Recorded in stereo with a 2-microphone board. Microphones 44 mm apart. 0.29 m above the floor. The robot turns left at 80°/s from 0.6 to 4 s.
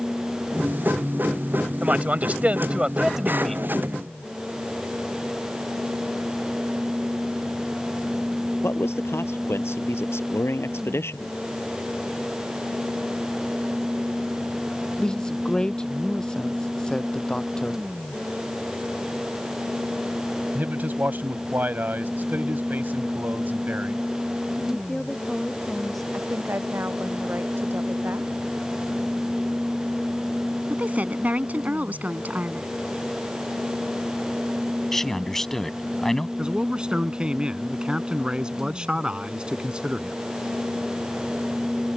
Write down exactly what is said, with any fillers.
The ones who understand the two are threatening me. What was the consequence of these exploring expeditions? These great nuisance, said the doctor. The hypnotist watched him with quiet eyes, studied his face in the clothes, and buried. Did you feel the polar tones? I think I've now earned the right to double back. But they said that Barrington Earl was going to Ireland. She understood. I know. As Wolverstone came in, the captain raised bloodshot eyes to consider him.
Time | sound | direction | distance
1.8 | a man speaking | 55° right | ?
8.6 | a man speaking | 75° left (ahead or behind) | ?
15.0 | a man speaking | 20° left (ahead or behind) | ?
20.6 | a man speaking | 50° right (ahead or behind) | ?
24.6 | a woman speaking | 5° left (ahead or behind) | ?
26.1 | a woman speaking | 55° right (ahead or behind) | ?
30.7 | a woman speaking | 40° right (ahead or behind) | ?
34.9 | a man speaking | 10° left (ahead or behind) | ?
36.4 | a man speaking | 25° right (ahead or behind) | ?